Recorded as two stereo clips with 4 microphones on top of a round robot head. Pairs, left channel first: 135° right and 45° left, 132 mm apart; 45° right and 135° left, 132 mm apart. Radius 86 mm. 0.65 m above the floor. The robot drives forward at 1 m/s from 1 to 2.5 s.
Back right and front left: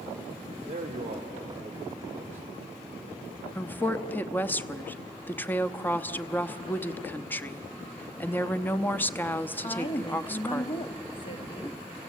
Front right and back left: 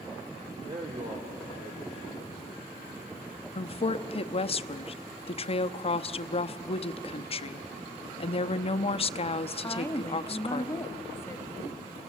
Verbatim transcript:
From Fort Pitt westward, the trail crossed a rough wooded country, and there were no more scows to take the ox cart.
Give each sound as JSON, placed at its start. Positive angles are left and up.
{"t": 0.7, "sound": "a man speaking", "azimuth_deg": 80, "distance_m": 2.0}
{"t": 3.5, "sound": "a woman speaking", "azimuth_deg": -65, "distance_m": 0.8}
{"t": 9.6, "sound": "a woman speaking", "azimuth_deg": -110, "distance_m": 1.5}